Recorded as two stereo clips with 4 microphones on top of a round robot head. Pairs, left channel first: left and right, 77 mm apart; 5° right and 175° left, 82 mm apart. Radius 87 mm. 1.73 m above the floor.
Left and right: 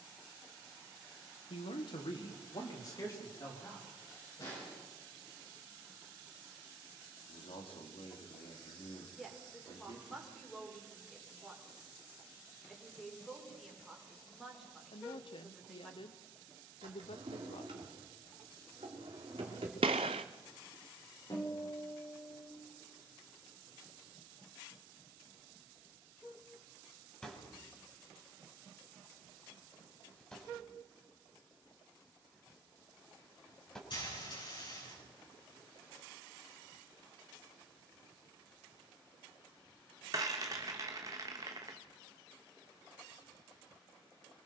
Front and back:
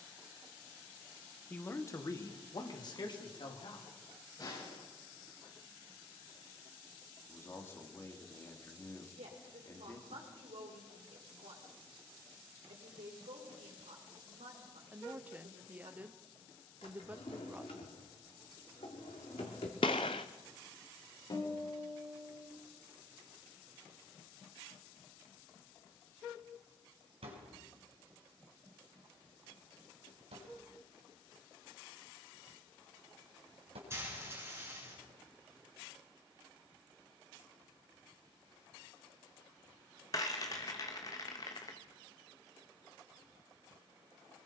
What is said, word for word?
He learned to read, one can scarcely tell how. It was also late in the afternoon. Yes, this cloth must be woven easy at once. As he gave Bohemian cloth much money. And more chance, he added, when the butler brought him.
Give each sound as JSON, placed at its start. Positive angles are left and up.
{"t": 1.5, "sound": "a man speaking", "azimuth_deg": 70, "distance_m": 1.6}
{"t": 4.4, "sound": "a snare drum", "azimuth_deg": 35, "distance_m": 9.0}
{"t": 7.3, "sound": "a man speaking", "azimuth_deg": 55, "distance_m": 3.0}
{"t": 9.2, "sound": "a woman speaking", "azimuth_deg": 180, "distance_m": 5.0}
{"t": 14.9, "sound": "a woman speaking", "azimuth_deg": 105, "distance_m": 0.8}
{"t": 16.8, "sound": "a drawer", "azimuth_deg": -45, "distance_m": 2.5}
{"t": 19.8, "sound": "a gunshot", "azimuth_deg": -50, "distance_m": 0.6}
{"t": 21.3, "sound": "a guitar", "azimuth_deg": 30, "distance_m": 6.0}
{"t": 27.2, "sound": "a thud", "azimuth_deg": 170, "distance_m": 4.0}
{"t": 33.9, "sound": "frying", "azimuth_deg": 115, "distance_m": 9.5}
{"t": 40.1, "sound": "a rattle", "azimuth_deg": -45, "distance_m": 1.0}